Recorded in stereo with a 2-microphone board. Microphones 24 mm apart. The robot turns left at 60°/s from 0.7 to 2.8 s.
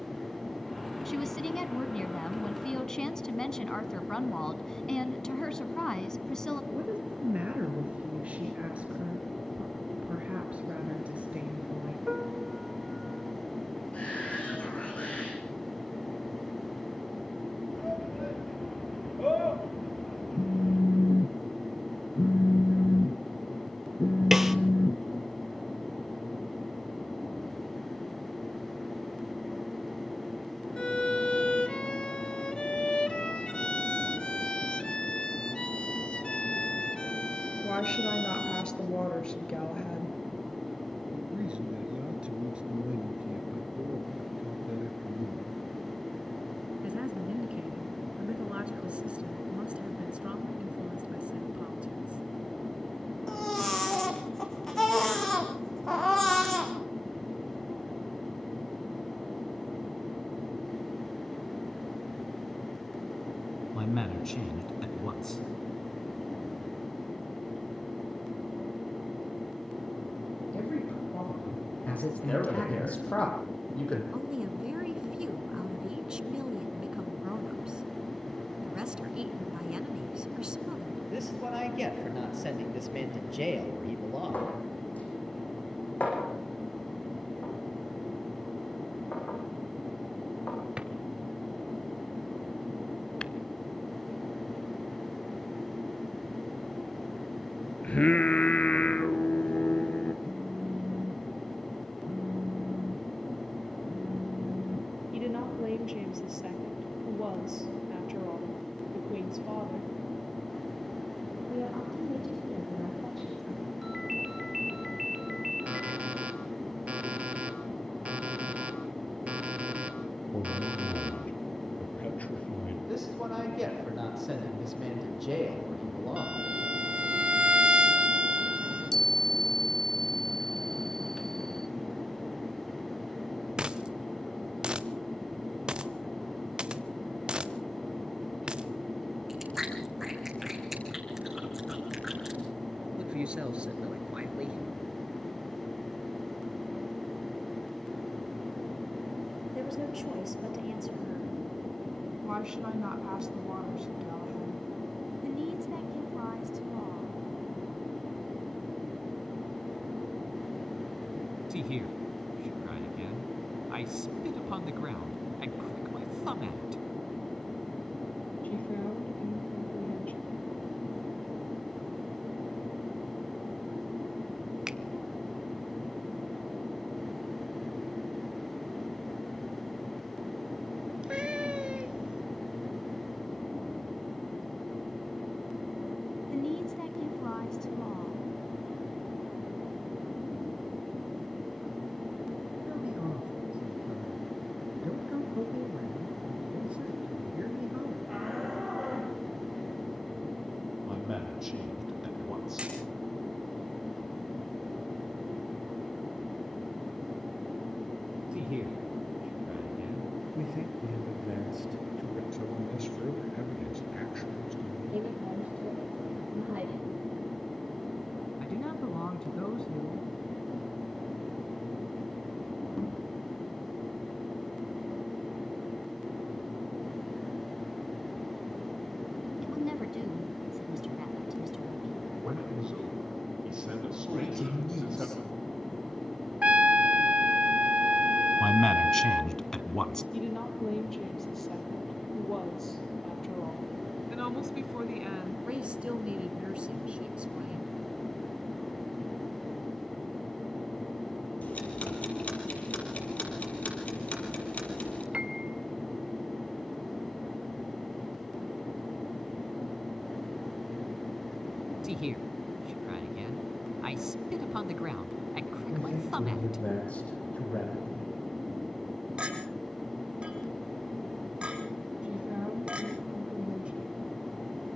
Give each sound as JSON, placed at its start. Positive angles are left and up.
{"t": 1.1, "sound": "a woman speaking", "side_deg": 5, "distance_m": 1.1}
{"t": 6.7, "sound": "a woman speaking", "side_deg": -60, "distance_m": 2.0}
{"t": 12.1, "sound": "a piano", "side_deg": -30, "distance_m": 1.1}
{"t": 13.9, "sound": "a shout", "side_deg": 60, "distance_m": 10.0}
{"t": 17.7, "sound": "a shout", "side_deg": 15, "distance_m": 3.5}
{"t": 20.4, "sound": "a phone buzzing", "side_deg": 30, "distance_m": 1.0}
{"t": 24.3, "sound": "a snare drum", "side_deg": -10, "distance_m": 1.3}
{"t": 30.8, "sound": "a violin", "side_deg": 35, "distance_m": 1.0}
{"t": 37.6, "sound": "a woman speaking", "side_deg": 35, "distance_m": 3.0}
{"t": 41.1, "sound": "a man speaking", "side_deg": -40, "distance_m": 2.5}
{"t": 46.8, "sound": "a woman speaking", "side_deg": -50, "distance_m": 1.9}
{"t": 53.3, "sound": "a baby crying", "side_deg": 10, "distance_m": 4.0}
{"t": 63.8, "sound": "a man speaking", "side_deg": 15, "distance_m": 1.3}
{"t": 70.5, "sound": "a man speaking", "side_deg": 70, "distance_m": 8.0}
{"t": 72.3, "sound": "a man speaking", "side_deg": 35, "distance_m": 6.0}
{"t": 74.1, "sound": "a woman speaking", "side_deg": -30, "distance_m": 1.6}
{"t": 81.1, "sound": "a man speaking", "side_deg": 5, "distance_m": 4.5}
{"t": 84.3, "sound": "a clink", "side_deg": 70, "distance_m": 7.0}
{"t": 90.8, "sound": "a drawer", "side_deg": -35, "distance_m": 1.6}
{"t": 93.2, "sound": "tapping", "side_deg": 35, "distance_m": 0.6}
{"t": 97.8, "sound": "singing", "side_deg": 55, "distance_m": 1.5}
{"t": 100.2, "sound": "a phone buzzing", "side_deg": -30, "distance_m": 2.0}
{"t": 105.1, "sound": "a woman speaking", "side_deg": -25, "distance_m": 3.0}
{"t": 111.4, "sound": "a woman speaking", "side_deg": 0, "distance_m": 5.5}
{"t": 113.8, "sound": "a ringtone", "side_deg": -15, "distance_m": 1.8}
{"t": 115.7, "sound": "an alarm clock", "side_deg": -65, "distance_m": 2.0}
{"t": 120.3, "sound": "a man speaking", "side_deg": 70, "distance_m": 3.0}
{"t": 122.9, "sound": "a man speaking", "side_deg": -15, "distance_m": 7.5}
{"t": 126.2, "sound": "a violin", "side_deg": -55, "distance_m": 0.9}
{"t": 128.6, "sound": "a chime", "side_deg": 25, "distance_m": 0.9}
{"t": 133.6, "sound": "a dropped coin", "side_deg": -35, "distance_m": 1.3}
{"t": 139.3, "sound": "chewing", "side_deg": -10, "distance_m": 4.0}
{"t": 143.0, "sound": "a man speaking", "side_deg": -50, "distance_m": 2.0}
{"t": 149.6, "sound": "a woman speaking", "side_deg": -15, "distance_m": 4.0}
{"t": 152.2, "sound": "a woman speaking", "side_deg": -25, "distance_m": 1.7}
{"t": 155.2, "sound": "a woman speaking", "side_deg": -15, "distance_m": 1.2}
{"t": 161.5, "sound": "a man speaking", "side_deg": -25, "distance_m": 1.5}
{"t": 168.4, "sound": "a woman speaking", "side_deg": 70, "distance_m": 3.0}
{"t": 174.7, "sound": "a finger snap", "side_deg": -25, "distance_m": 0.8}
{"t": 181.0, "sound": "a cat meowing", "side_deg": -45, "distance_m": 1.0}
{"t": 186.3, "sound": "a woman speaking", "side_deg": 25, "distance_m": 1.3}
{"t": 192.7, "sound": "a man speaking", "side_deg": -50, "distance_m": 2.5}
{"t": 198.1, "sound": "a shout", "side_deg": -10, "distance_m": 5.0}
{"t": 200.9, "sound": "a man speaking", "side_deg": -20, "distance_m": 5.0}
{"t": 202.6, "sound": "hammering", "side_deg": -45, "distance_m": 6.5}
{"t": 208.3, "sound": "a man speaking", "side_deg": -45, "distance_m": 3.0}
{"t": 210.3, "sound": "a man speaking", "side_deg": -5, "distance_m": 4.0}
{"t": 212.3, "sound": "a man speaking", "side_deg": 20, "distance_m": 3.0}
{"t": 214.9, "sound": "a woman speaking", "side_deg": -80, "distance_m": 6.0}
{"t": 218.4, "sound": "a man speaking", "side_deg": 30, "distance_m": 1.1}
{"t": 222.8, "sound": "knocking", "side_deg": 10, "distance_m": 3.5}
{"t": 229.4, "sound": "a woman speaking", "side_deg": -15, "distance_m": 1.3}
{"t": 232.2, "sound": "a man speaking", "side_deg": -40, "distance_m": 7.5}
{"t": 234.1, "sound": "a man speaking", "side_deg": 15, "distance_m": 8.0}
{"t": 236.4, "sound": "a trumpet", "side_deg": -65, "distance_m": 0.7}
{"t": 238.4, "sound": "a man speaking", "side_deg": 20, "distance_m": 1.2}
{"t": 240.1, "sound": "a woman speaking", "side_deg": 15, "distance_m": 4.0}
{"t": 244.1, "sound": "a woman speaking", "side_deg": -15, "distance_m": 1.5}
{"t": 245.4, "sound": "a woman speaking", "side_deg": -45, "distance_m": 1.8}
{"t": 251.4, "sound": "ticking", "side_deg": 70, "distance_m": 5.0}
{"t": 255.1, "sound": "a piano", "side_deg": -40, "distance_m": 1.1}
{"t": 261.8, "sound": "a man speaking", "side_deg": -15, "distance_m": 1.1}
{"t": 265.7, "sound": "a man speaking", "side_deg": 70, "distance_m": 7.0}
{"t": 269.2, "sound": "a clink", "side_deg": -50, "distance_m": 4.5}
{"t": 272.0, "sound": "a woman speaking", "side_deg": -50, "distance_m": 7.0}